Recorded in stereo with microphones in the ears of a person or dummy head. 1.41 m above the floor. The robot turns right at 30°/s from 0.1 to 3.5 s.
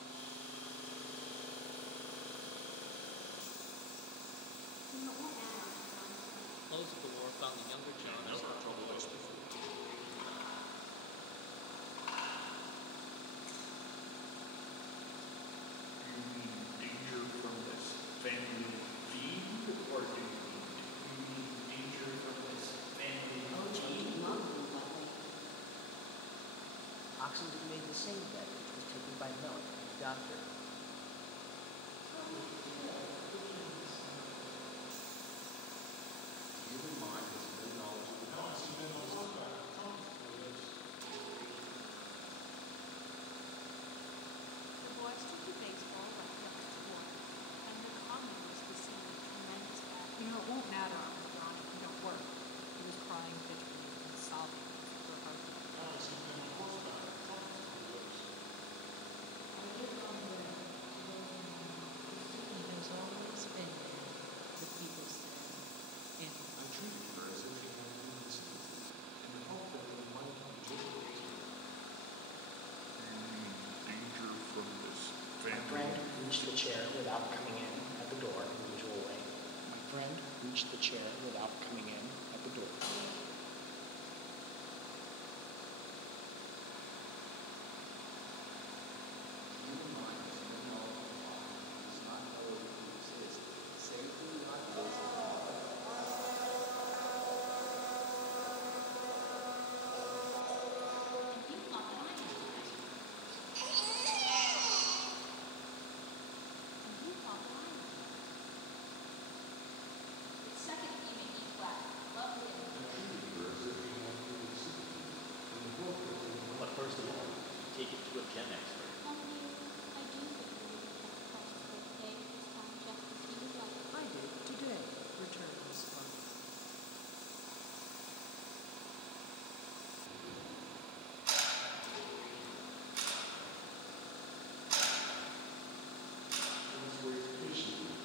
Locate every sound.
4.9 s a woman speaking: 35° left (ahead or behind), 1.6 m
6.6 s a man speaking: 60° left (ahead or behind), 0.7 m
8.0 s a man speaking: 80° right, 1.1 m
10.2 s a running tap: 60° left (ahead or behind), 4 m
16.0 s a man speaking: 50° left (ahead or behind), 1.8 m
21.0 s a man speaking: 80° right, 2.5 m
23.4 s a woman speaking: 55° left (ahead or behind), 2 m
27.2 s a man speaking: 15° left (ahead or behind), 0.7 m
32.1 s a woman speaking: 60° left (ahead or behind), 3 m
36.5 s a man speaking: 5° right (ahead or behind), 3.5 m
38.3 s a man speaking: 70° left (ahead or behind), 3 m
44.8 s a woman speaking: 75° left (ahead or behind), 0.8 m
50.2 s a woman speaking: 55° left (ahead or behind), 0.9 m
52.8 s a woman speaking: 65° left (ahead or behind), 0.6 m
55.7 s a man speaking: 40° right (ahead or behind), 3.5 m
59.5 s a woman speaking: 60° left (ahead or behind), 2.5 m
62.5 s a woman speaking: 45° right (ahead or behind), 1.1 m
66.6 s a man speaking: 80° right, 1.4 m
73.0 s a man speaking: 50° right (ahead or behind), 0.6 m
75.5 s a man speaking: 10° left (ahead or behind), 1.6 m
79.7 s a man speaking: 35° right (ahead or behind), 0.6 m
82.8 s a snare drum: 70° left (ahead or behind), 3 m
89.5 s a man speaking: 75° right (ahead or behind), 1.7 m
94.7 s a blender: 15° right (ahead or behind), 1.4 m
101.3 s a woman speaking: 45° left (ahead or behind), 1.9 m
103.3 s a baby crying: 40° right (ahead or behind), 1.0 m
106.8 s a woman speaking: 60° left (ahead or behind), 0.6 m
110.4 s a woman speaking: 20° left (ahead or behind), 2.5 m
112.7 s a man speaking: 15° right (ahead or behind), 3 m
116.6 s a man speaking: centre (ahead or behind), 0.8 m
119.0 s a woman speaking: 25° right (ahead or behind), 1.1 m
123.9 s a woman speaking: 60° left (ahead or behind), 0.7 m
130.1 s a camera shutter: 75° right (ahead or behind), 4 m
136.6 s a man speaking: 20° right (ahead or behind), 5 m